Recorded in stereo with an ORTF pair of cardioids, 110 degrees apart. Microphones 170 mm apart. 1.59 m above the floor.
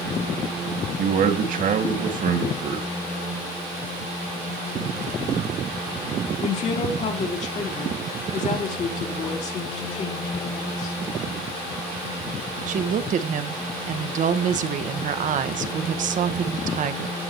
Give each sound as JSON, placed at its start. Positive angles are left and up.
{"t": 1.0, "sound": "a man speaking", "azimuth_deg": -55, "distance_m": 2.5}
{"t": 6.4, "sound": "a woman speaking", "azimuth_deg": 45, "distance_m": 3.5}
{"t": 12.7, "sound": "a woman speaking", "azimuth_deg": -50, "distance_m": 1.4}